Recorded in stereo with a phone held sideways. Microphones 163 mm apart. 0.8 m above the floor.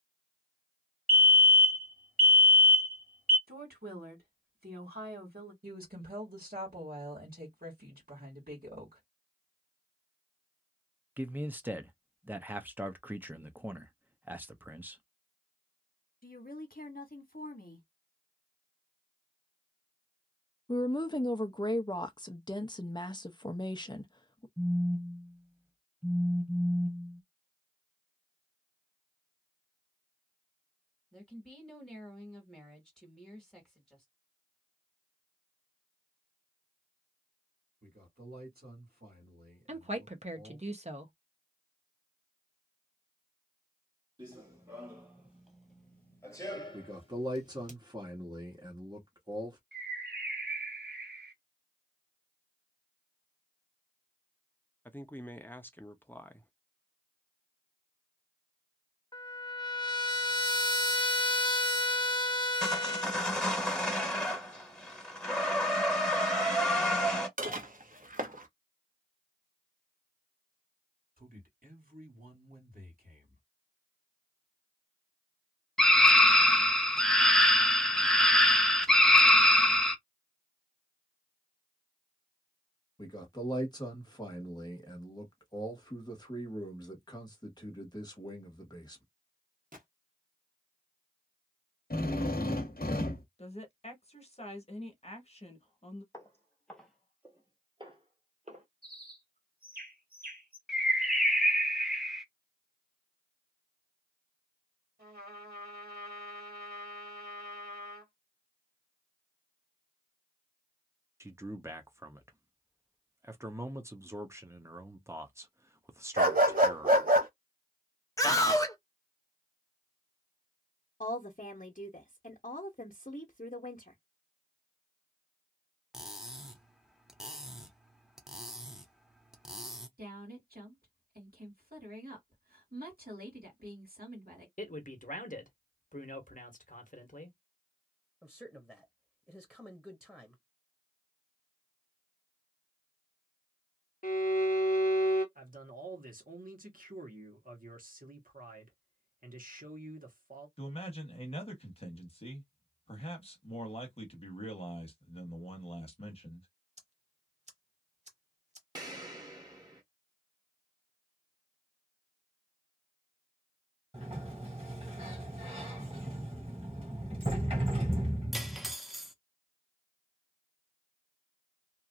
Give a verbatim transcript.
George Willard, the Ohio village. He was compelled to stop a while and take refuge behind a big oak. "Give me instead that half-starved creature in the corner," asked the prince. "Do you really care nothing for me?" We were moving over gray rocks of dense and massive formation. There can be no narrowing of marriage to mere sex adjustment. We got the lights on finally. I'm quite prepared to do so. Listen, round. Action. We got the lights on finally and looked all. I think we may ask in reply. So did everyone when they came. We got the lights on finally and looked all through the three rooms that constituted this wing of the basement. Does it exercise any action on the... She drew back from it. After a moment's absorption in her own thoughts, with a start of terror. All the family do this, and all of them sleep through the winter. Down it jumped and came fluttering up, much elated at being summoned by the... It would be drowned, Bruno pronounced confidently. I'm certain of that. It has come in good time. I've done all this only to cure you of your silly pride and to show you the fault. To imagine another contingency, perhaps more likely to be realized than the one last mentioned.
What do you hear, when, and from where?
1.1 s a fire alarm: 5° left (ahead or behind), 1.7 m
3.5 s a woman speaking: 75° right (ahead or behind), 1.8 m
5.6 s a woman speaking: 65° right (ahead or behind), 1.6 m
11.2 s a man speaking: 10° right (ahead or behind), 0.5 m
16.2 s a woman speaking: 65° left (ahead or behind), 1.2 m
20.7 s a woman speaking: 25° left (ahead or behind), 0.5 m
24.6 s a phone buzzing: 10° right (ahead or behind), 1.0 m
31.1 s a woman speaking: 5° left (ahead or behind), 1.4 m
37.8 s a man speaking: 70° right (ahead or behind), 1.9 m
39.7 s a woman speaking: 40° right (ahead or behind), 0.8 m
44.2 s running footsteps: 25° right (ahead or behind), 1.6 m; by 47.7 s 50° left (ahead or behind), 1.2 m
46.7 s a man speaking: 25° right (ahead or behind), 1.0 m
49.7 s a bird: 90° right, 0.6 m
54.9 s a man speaking: 10° left (ahead or behind), 0.6 m
59.1 s a trumpet: 25° left (ahead or behind), 0.9 m
62.6 s sawing: 5° left (ahead or behind), 1.3 m
67.4 s dishes clattering: 55° right (ahead or behind), 0.7 m
71.2 s a man speaking: 60° right (ahead or behind), 2 m
75.8 s a scream: 5° left (ahead or behind), 0.8 m
83.0 s a man speaking: 25° left (ahead or behind), 1.1 m
89.7 s a gunshot: 55° right (ahead or behind), 1.2 m
91.9 s a drill: 65° left (ahead or behind), 0.8 m
93.4 s a woman speaking: 40° left (ahead or behind), 1.1 m
96.1 s footsteps: 20° left (ahead or behind), 1.2 m; by 98.7 s 50° right (ahead or behind), 1.4 m
98.8 s a bird: 70° right (ahead or behind), 1.9 m
100.7 s a bird: centre (ahead or behind), 0.5 m
105.0 s a trumpet: 70° right (ahead or behind), 2.0 m
111.2 s a man speaking: 15° right (ahead or behind), 0.7 m
116.2 s a dog barking: 60° right (ahead or behind), 0.9 m
118.2 s a scream: 20° left (ahead or behind), 0.6 m
121.0 s a woman speaking: 50° left (ahead or behind), 0.9 m
125.9 s cutlery clinking: 5° right (ahead or behind), 0.6 m
130.0 s a woman speaking: 65° right (ahead or behind), 2 m
134.6 s a man speaking: 55° left (ahead or behind), 0.9 m
138.2 s a man speaking: 5° right (ahead or behind), 0.9 m
144.0 s a violin: 60° left (ahead or behind), 0.7 m
145.3 s a man speaking: 60° right (ahead or behind), 1.2 m
150.6 s a man speaking: 35° left (ahead or behind), 1.1 m
156.8 s ticking: 45° right (ahead or behind), 0.9 m
158.8 s an explosion: 25° right (ahead or behind), 0.9 m
163.9 s a sliding door: 40° right (ahead or behind), 1.7 m
168.3 s cutlery clinking: centre (ahead or behind), 0.5 m